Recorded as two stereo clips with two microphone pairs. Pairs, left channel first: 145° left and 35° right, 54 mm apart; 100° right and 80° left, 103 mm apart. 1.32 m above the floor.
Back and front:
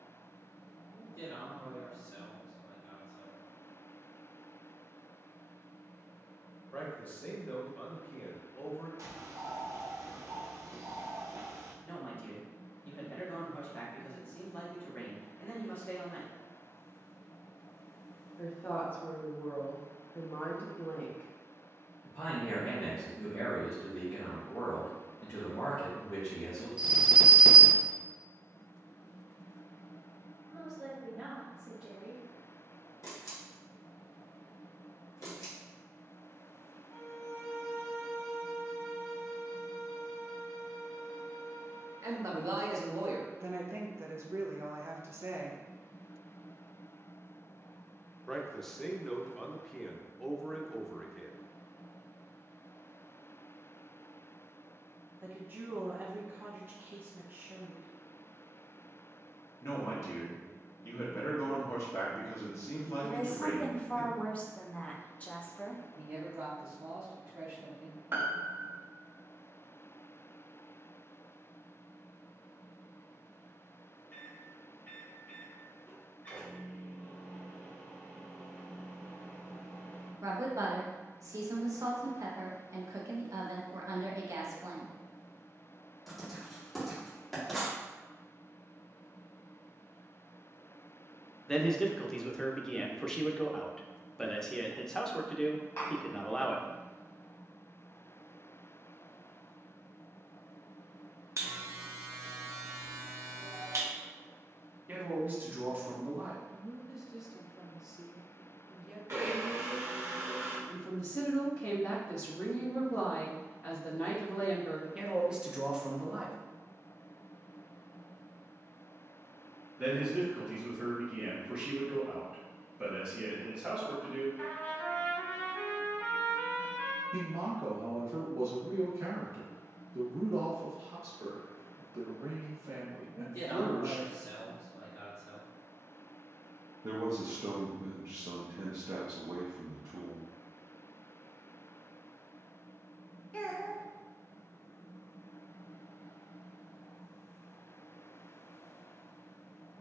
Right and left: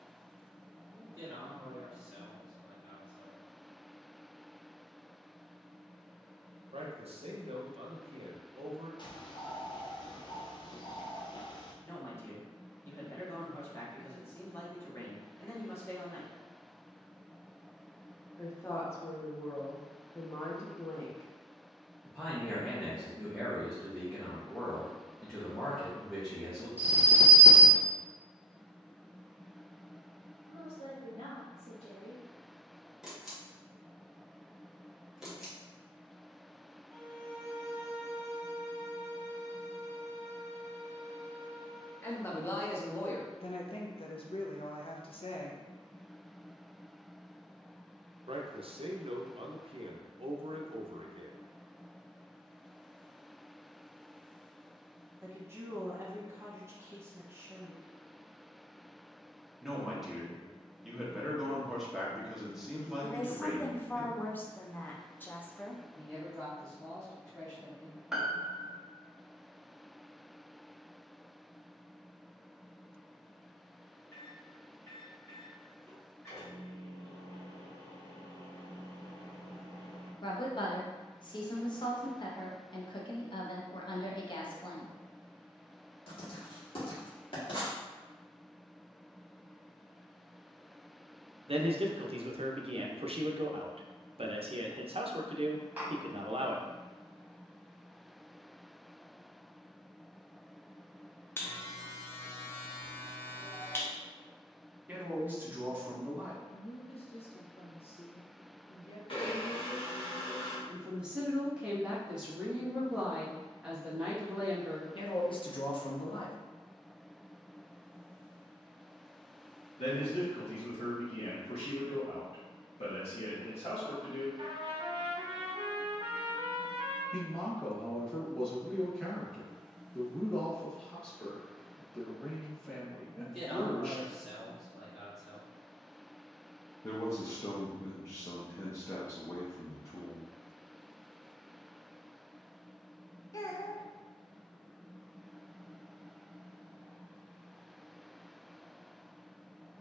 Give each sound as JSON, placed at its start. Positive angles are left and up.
{"t": 0.9, "sound": "a man speaking", "azimuth_deg": 145, "distance_m": 1.9}
{"t": 6.7, "sound": "a man speaking", "azimuth_deg": 85, "distance_m": 0.9}
{"t": 9.0, "sound": "a bird", "azimuth_deg": -55, "distance_m": 0.6}
{"t": 11.8, "sound": "a man speaking", "azimuth_deg": -165, "distance_m": 1.1}
{"t": 18.4, "sound": "a woman speaking", "azimuth_deg": -160, "distance_m": 0.9}
{"t": 22.1, "sound": "a man speaking", "azimuth_deg": 175, "distance_m": 0.9}
{"t": 26.8, "sound": "an alarm", "azimuth_deg": -110, "distance_m": 1.0}
{"t": 30.5, "sound": "a woman speaking", "azimuth_deg": -110, "distance_m": 1.2}
{"t": 33.0, "sound": "a camera shutter", "azimuth_deg": 165, "distance_m": 1.3}
{"t": 36.9, "sound": "a violin", "azimuth_deg": 145, "distance_m": 0.8}
{"t": 42.0, "sound": "a man speaking", "azimuth_deg": -30, "distance_m": 0.8}
{"t": 43.4, "sound": "a woman speaking", "azimuth_deg": -70, "distance_m": 0.6}
{"t": 48.3, "sound": "a man speaking", "azimuth_deg": 60, "distance_m": 0.6}
{"t": 55.2, "sound": "a woman speaking", "azimuth_deg": 20, "distance_m": 1.0}
{"t": 59.6, "sound": "a man speaking", "azimuth_deg": 165, "distance_m": 1.1}
{"t": 63.0, "sound": "a woman speaking", "azimuth_deg": -165, "distance_m": 0.6}
{"t": 66.0, "sound": "a man speaking", "azimuth_deg": -15, "distance_m": 0.8}
{"t": 68.1, "sound": "a piano", "azimuth_deg": 0, "distance_m": 0.5}
{"t": 74.1, "sound": "a microwave", "azimuth_deg": -165, "distance_m": 1.6}
{"t": 80.2, "sound": "a woman speaking", "azimuth_deg": -55, "distance_m": 0.8}
{"t": 86.1, "sound": "writing", "azimuth_deg": -125, "distance_m": 1.4}
{"t": 91.5, "sound": "a man speaking", "azimuth_deg": 65, "distance_m": 0.6}
{"t": 95.8, "sound": "tapping", "azimuth_deg": 145, "distance_m": 1.6}
{"t": 101.4, "sound": "a buzzer", "azimuth_deg": -30, "distance_m": 0.6}
{"t": 104.9, "sound": "a man speaking", "azimuth_deg": 15, "distance_m": 1.1}
{"t": 106.5, "sound": "a woman speaking", "azimuth_deg": -115, "distance_m": 0.9}
{"t": 109.1, "sound": "a blender", "azimuth_deg": -70, "distance_m": 1.3}
{"t": 110.7, "sound": "a woman speaking", "azimuth_deg": 160, "distance_m": 1.5}
{"t": 115.0, "sound": "a man speaking", "azimuth_deg": -105, "distance_m": 0.6}
{"t": 119.8, "sound": "a man speaking", "azimuth_deg": -100, "distance_m": 1.1}
{"t": 124.4, "sound": "a trumpet", "azimuth_deg": 90, "distance_m": 1.1}
{"t": 127.1, "sound": "a man speaking", "azimuth_deg": -15, "distance_m": 1.3}
{"t": 133.1, "sound": "a man speaking", "azimuth_deg": 170, "distance_m": 1.8}
{"t": 136.8, "sound": "a man speaking", "azimuth_deg": -35, "distance_m": 0.6}
{"t": 143.3, "sound": "a child speaking", "azimuth_deg": -150, "distance_m": 0.7}